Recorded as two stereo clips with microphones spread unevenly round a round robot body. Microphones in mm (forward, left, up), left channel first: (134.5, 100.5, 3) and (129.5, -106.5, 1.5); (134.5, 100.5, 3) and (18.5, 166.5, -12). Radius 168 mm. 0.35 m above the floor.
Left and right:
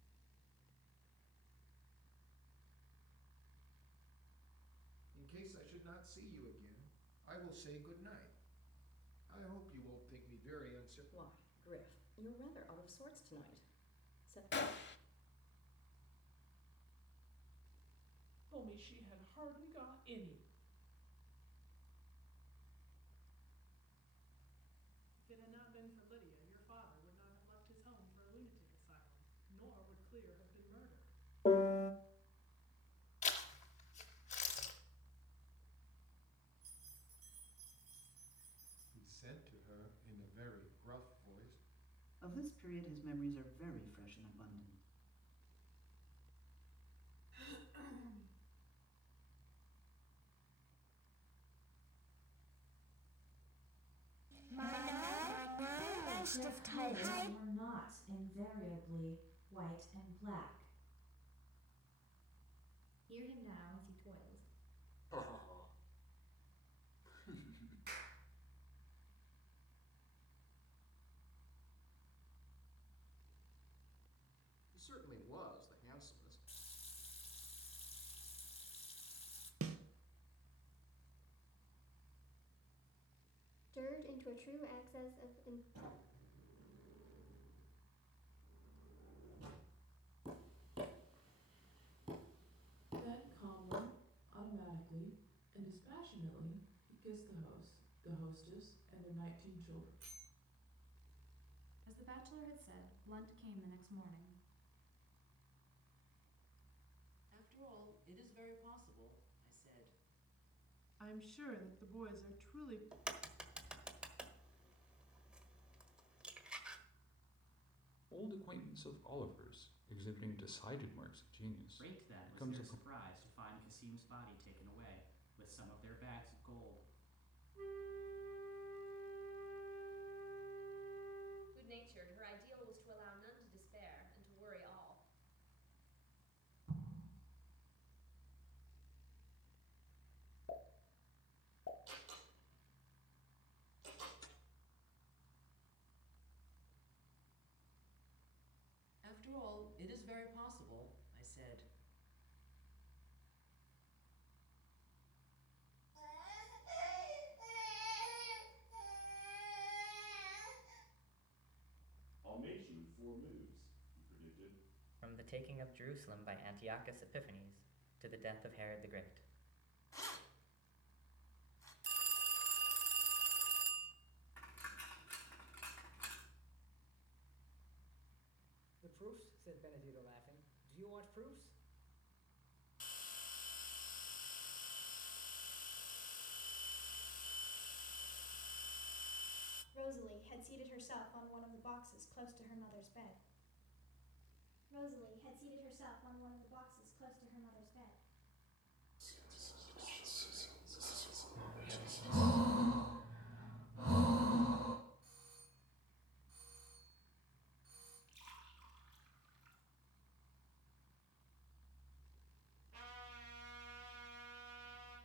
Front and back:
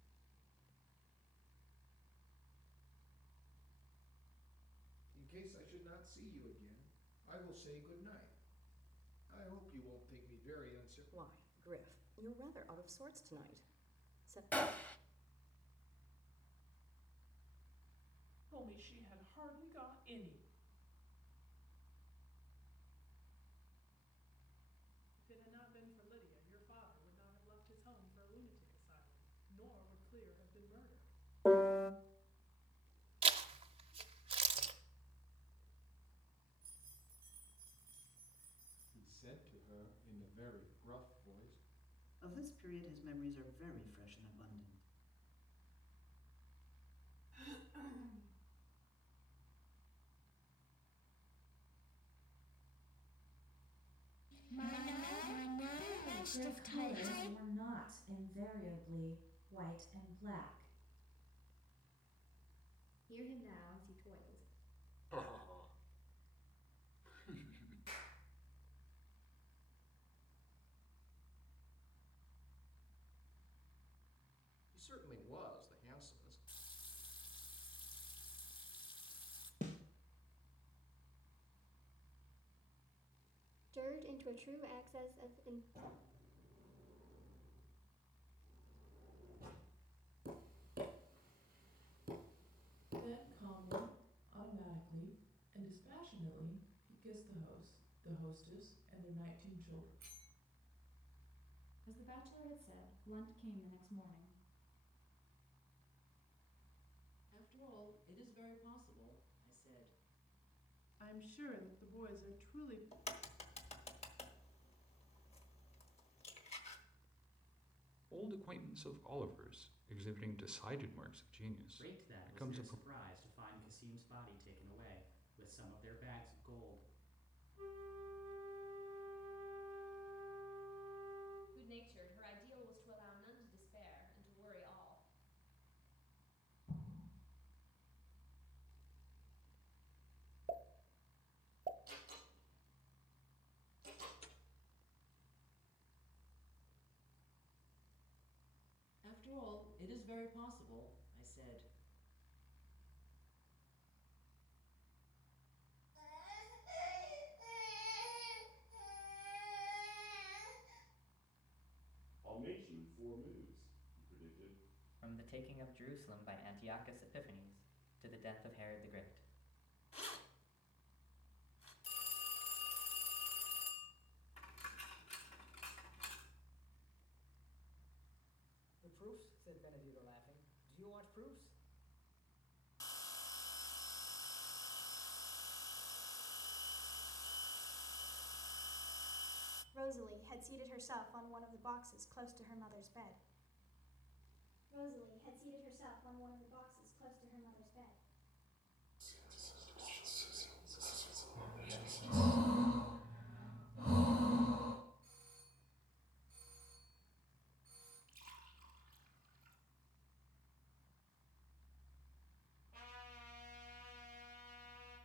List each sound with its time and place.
5.1 s a man speaking: 120° right, 4.5 m; by 11.0 s 5° right, 5 m
11.1 s a woman speaking: 125° left, 0.9 m
14.5 s a gunshot: 55° left, 0.8 m
18.5 s a woman speaking: 145° right, 1.4 m
25.2 s a woman speaking: 35° right, 4.5 m
31.4 s a piano: 70° left, 0.7 m
33.2 s a zipper: 140° left, 0.6 m
36.6 s keys jangling: 135° right, 5 m
38.9 s a man speaking: 60° right, 2.5 m
42.2 s a man speaking: 5° left, 4.5 m
47.3 s throat clearing: 120° right, 1.5 m
54.3 s a cupboard door: 10° right, 0.9 m
56.3 s a woman speaking: 165° right, 4 m
63.1 s a woman speaking: 30° right, 5 m
65.1 s laughter: 50° left, 1.3 m
67.9 s a clap: 50° right, 3.5 m
74.7 s a man speaking: 15° left, 3 m
76.5 s a running tap: 25° left, 1.7 m
79.6 s a snare drum: 85° right, 1.3 m
83.7 s a woman speaking: 145° left, 0.9 m
85.7 s a sliding door: 130° right, 7.5 m
90.2 s tapping: 165° right, 3 m
93.0 s a woman speaking: 150° right, 4 m
100.0 s a bell: 150° right, 5.5 m
101.9 s a woman speaking: 70° right, 3 m
107.3 s a woman speaking: 45° right, 3.5 m
111.0 s a woman speaking: straight ahead, 3 m
112.9 s a crack: 5° right, 1.5 m
118.1 s a man speaking: 100° left, 1.0 m
121.8 s a man speaking: 135° right, 2.5 m
127.5 s a flute: 130° right, 1.5 m
131.6 s a woman speaking: 55° right, 2.5 m
136.7 s an explosion: 65° right, 3 m
140.5 s a pop: 140° left, 0.7 m
141.9 s a door slam: 150° right, 6.5 m
144.2 s tearing paper: 15° left, 2 m
149.0 s a woman speaking: 55° right, 2.5 m
155.9 s a baby crying: 140° right, 7 m
162.2 s a man speaking: 130° right, 7 m
165.0 s a man speaking: 50° right, 1.5 m
169.9 s keys jangling: 15° left, 2 m
171.8 s a phone ringing: 55° right, 1.5 m
174.4 s a dropped coin: 5° left, 3.5 m
178.8 s a man speaking: 65° right, 1.6 m
182.8 s a bell: 40° left, 0.6 m
189.7 s a woman speaking: 110° left, 1.3 m
194.7 s a woman speaking: 130° right, 6.5 m
199.0 s whispering: 150° right, 2 m
201.3 s breathing: 140° right, 7 m
205.0 s a doorbell: 120° right, 7.5 m
208.1 s a splash: 155° right, 0.9 m
212.7 s a trumpet: 115° right, 6 m